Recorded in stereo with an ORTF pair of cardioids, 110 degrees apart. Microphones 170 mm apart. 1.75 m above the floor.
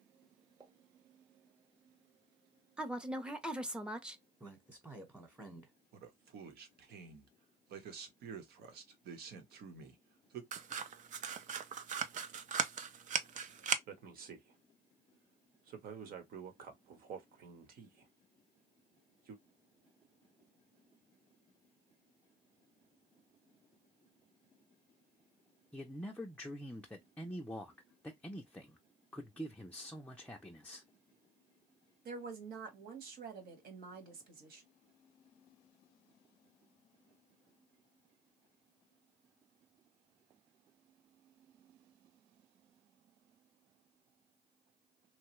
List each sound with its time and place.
0.6 s a pop: 20° right, 1.1 m
2.8 s a woman speaking: 5° right, 0.7 m
4.4 s a man speaking: 10° right, 1.2 m
5.9 s a man speaking: 70° right, 1.1 m
10.5 s scissors: 50° right, 0.6 m
13.9 s a man speaking: 60° right, 1.2 m
25.7 s a man speaking: 5° left, 0.5 m
32.0 s a woman speaking: 60° right, 1.3 m